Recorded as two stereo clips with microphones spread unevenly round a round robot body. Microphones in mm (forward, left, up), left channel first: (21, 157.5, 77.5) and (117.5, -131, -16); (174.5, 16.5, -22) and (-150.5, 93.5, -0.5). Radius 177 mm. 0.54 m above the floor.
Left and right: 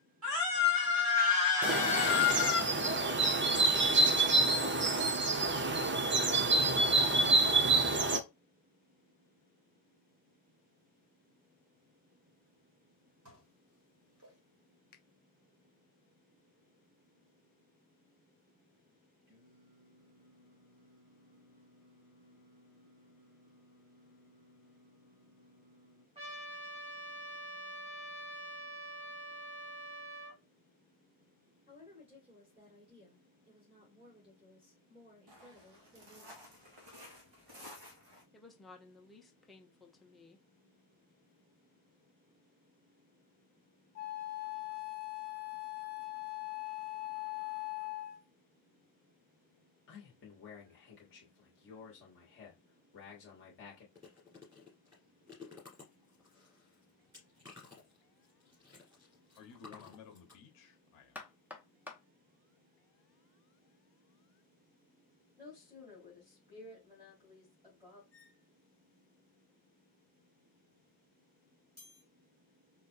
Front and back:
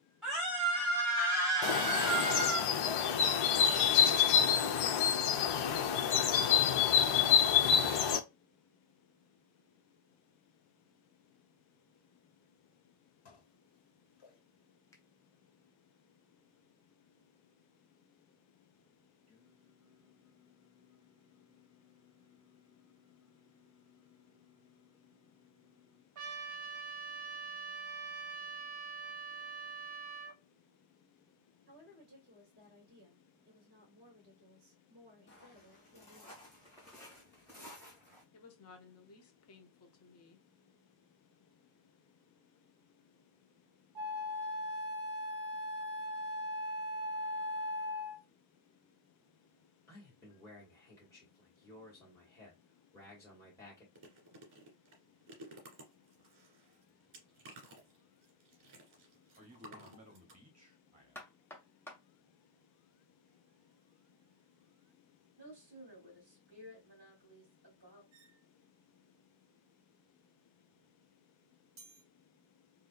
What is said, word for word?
Ridiculous, that idea. It was not more ridiculous, more incredible than the... It was not in the least painful to me. I had been wearing a handkerchief like yours on my head, rags on my back, and... Are you the one I met on the beach? No sooner were the spirit monopolies above.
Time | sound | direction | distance
0.2 | a scream | 105° right | 2.5 m
1.6 | a bird | 25° right | 0.5 m
13.2 | dishes clattering | 35° right | 1.5 m
14.9 | a finger snap | 45° left | 0.6 m
19.3 | singing | 105° right | 1.6 m
26.1 | a trumpet | 150° right | 0.7 m
31.7 | a woman speaking | 130° right | 2 m
35.3 | footsteps | 65° right | 0.8 m
38.3 | a woman speaking | straight ahead | 0.9 m
44.0 | a flute | 175° right | 1.0 m
49.9 | a man speaking | 55° left | 1.2 m
54.0 | chewing | 155° right | 2.0 m
59.4 | a man speaking | 110° left | 0.9 m
61.1 | knocking | 80° right | 0.6 m
65.4 | a woman speaking | 145° right | 1.9 m
68.1 | a squeak | 175° right | 0.9 m
71.8 | a chime | 135° right | 1.4 m